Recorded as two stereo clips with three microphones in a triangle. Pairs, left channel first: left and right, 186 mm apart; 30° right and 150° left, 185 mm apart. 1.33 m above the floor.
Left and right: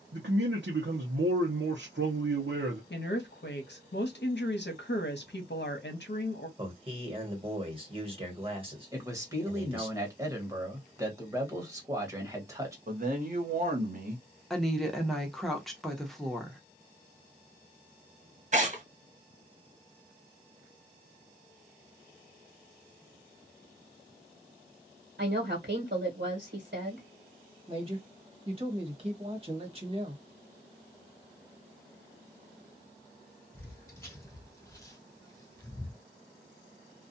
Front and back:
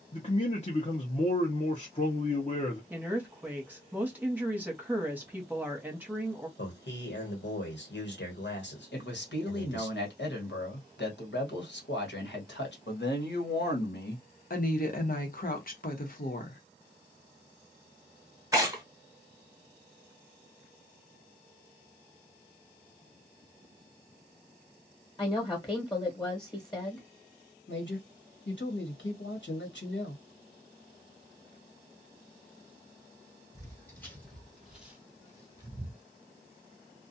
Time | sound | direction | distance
0.1 | a man speaking | 90° right | 0.7 m
2.9 | a woman speaking | 70° left | 0.9 m
6.6 | a man speaking | 30° right | 1.4 m
8.9 | a man speaking | 15° right | 1.2 m
12.9 | a man speaking | 50° right | 1.2 m
14.5 | a woman speaking | straight ahead | 0.9 m
18.5 | tearing paper | 135° right | 0.8 m
25.2 | a woman speaking | 95° right | 1.1 m
27.7 | a man speaking | 30° right | 1.4 m
33.5 | footsteps | 25° left | 1.5 m